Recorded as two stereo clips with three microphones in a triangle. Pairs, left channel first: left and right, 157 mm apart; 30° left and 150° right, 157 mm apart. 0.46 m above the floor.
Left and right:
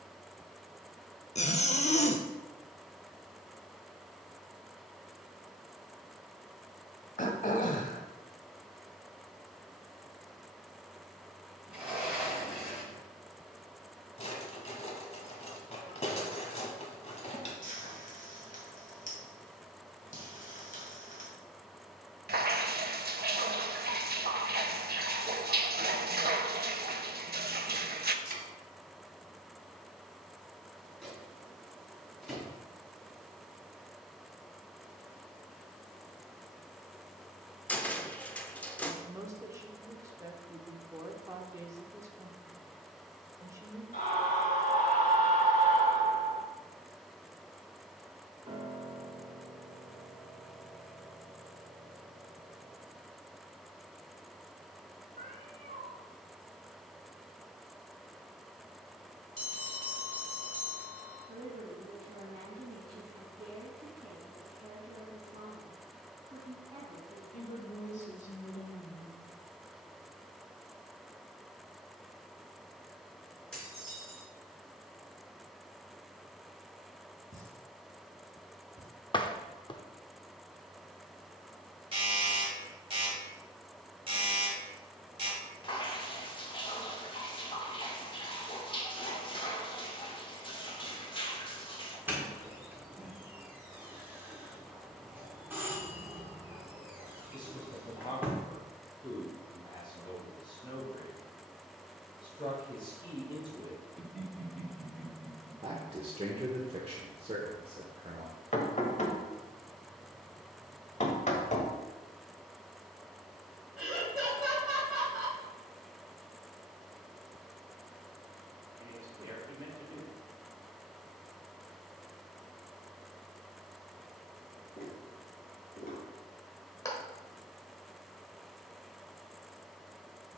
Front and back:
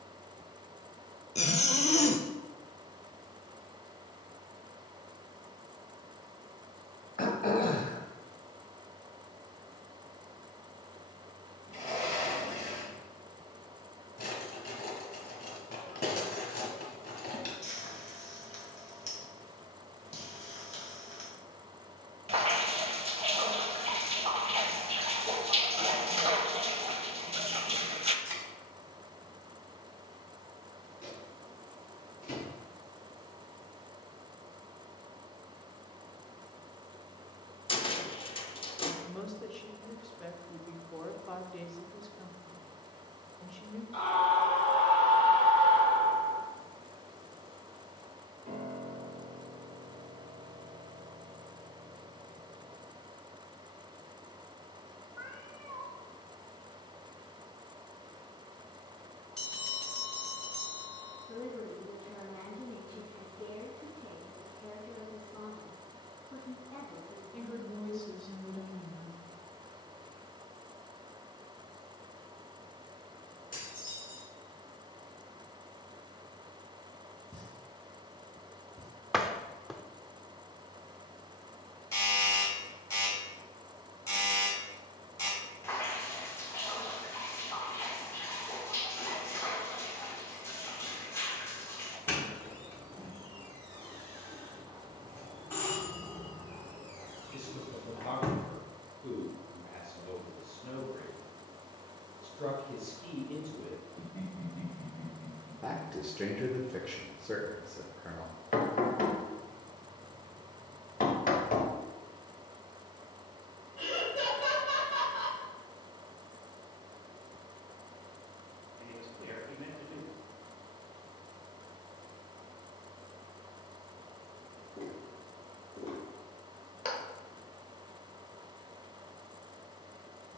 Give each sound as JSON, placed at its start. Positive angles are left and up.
{"t": 1.4, "sound": "a zipper", "azimuth_deg": 60, "distance_m": 0.6}
{"t": 7.2, "sound": "throat clearing", "azimuth_deg": 55, "distance_m": 0.8}
{"t": 11.7, "sound": "a sliding door", "azimuth_deg": -5, "distance_m": 3.0}
{"t": 14.2, "sound": "a drawer", "azimuth_deg": 45, "distance_m": 1.3}
{"t": 17.6, "sound": "frying", "azimuth_deg": 70, "distance_m": 2.5}
{"t": 22.3, "sound": "dripping", "azimuth_deg": -95, "distance_m": 0.5}
{"t": 28.2, "sound": "a thud", "azimuth_deg": -75, "distance_m": 1.5}
{"t": 31.0, "sound": "a microwave", "azimuth_deg": 0, "distance_m": 3.5}
{"t": 37.7, "sound": "a cupboard door", "azimuth_deg": 15, "distance_m": 0.6}
{"t": 39.0, "sound": "a woman speaking", "azimuth_deg": -55, "distance_m": 0.9}
{"t": 43.9, "sound": "a scream", "azimuth_deg": 80, "distance_m": 2.5}
{"t": 48.5, "sound": "a piano", "azimuth_deg": -135, "distance_m": 1.1}
{"t": 55.2, "sound": "a cat meowing", "azimuth_deg": -75, "distance_m": 1.4}
{"t": 59.4, "sound": "a bell", "azimuth_deg": 115, "distance_m": 2.0}
{"t": 61.3, "sound": "a woman speaking", "azimuth_deg": -25, "distance_m": 3.0}
{"t": 67.3, "sound": "a woman speaking", "azimuth_deg": 115, "distance_m": 1.3}
{"t": 73.5, "sound": "dishes clattering", "azimuth_deg": 5, "distance_m": 3.5}
{"t": 77.3, "sound": "a pop", "azimuth_deg": -55, "distance_m": 3.0}
{"t": 79.1, "sound": "a door slam", "azimuth_deg": 125, "distance_m": 0.6}
{"t": 81.9, "sound": "a doorbell", "azimuth_deg": -40, "distance_m": 3.5}
{"t": 85.6, "sound": "dripping", "azimuth_deg": 85, "distance_m": 1.0}
{"t": 92.1, "sound": "a doorbell", "azimuth_deg": -30, "distance_m": 1.6}
{"t": 97.3, "sound": "a man speaking", "azimuth_deg": 35, "distance_m": 2.5}
{"t": 104.0, "sound": "laughter", "azimuth_deg": 5, "distance_m": 1.2}
{"t": 105.6, "sound": "a man speaking", "azimuth_deg": -65, "distance_m": 0.9}
{"t": 108.5, "sound": "knocking", "azimuth_deg": 55, "distance_m": 1.1}
{"t": 113.8, "sound": "laughter", "azimuth_deg": -5, "distance_m": 2.5}
{"t": 118.8, "sound": "a man speaking", "azimuth_deg": -130, "distance_m": 1.5}
{"t": 124.8, "sound": "tapping", "azimuth_deg": 75, "distance_m": 3.5}
{"t": 126.8, "sound": "a clap", "azimuth_deg": 25, "distance_m": 1.4}